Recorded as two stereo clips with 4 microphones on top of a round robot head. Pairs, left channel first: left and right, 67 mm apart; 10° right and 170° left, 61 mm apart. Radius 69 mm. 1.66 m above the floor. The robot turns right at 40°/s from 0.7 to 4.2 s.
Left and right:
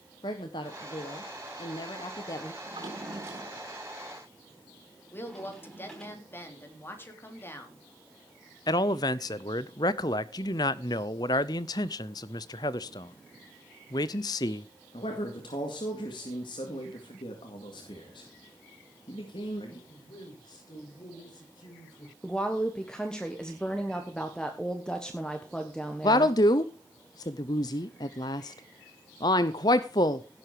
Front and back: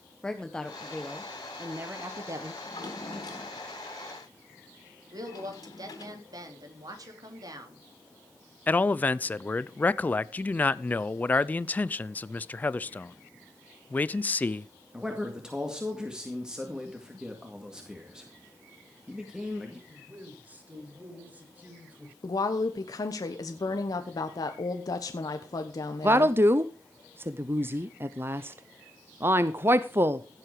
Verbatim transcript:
Franklin thought it was real, and never accidentally. We'll go up to Dead Man's Bend and watch her come down. At all events, Edward, recollect you do not know what are the intentions of Mister Heatherstone. Wait and see. However, the tall soldier seemed suddenly to forget all those fears. He became the Guadalupe country is burning up about that old Dutchman I plugged down there. That'll do, said the woozy at last. I'm quite full.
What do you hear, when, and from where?
0.2 s a woman speaking: 65° left, 1.2 m; by 2.5 s 140° left, 1.2 m
2.6 s a drawer: 60° right, 3.5 m; by 6.1 s 5° left, 3.5 m
5.1 s a woman speaking: 150° left, 3.5 m
8.7 s a man speaking: 50° left, 0.6 m
14.9 s a man speaking: 90° left, 2 m
19.9 s a man speaking: 105° left, 7.5 m
22.2 s a woman speaking: 10° left, 1.2 m
26.0 s a woman speaking: 115° left, 0.5 m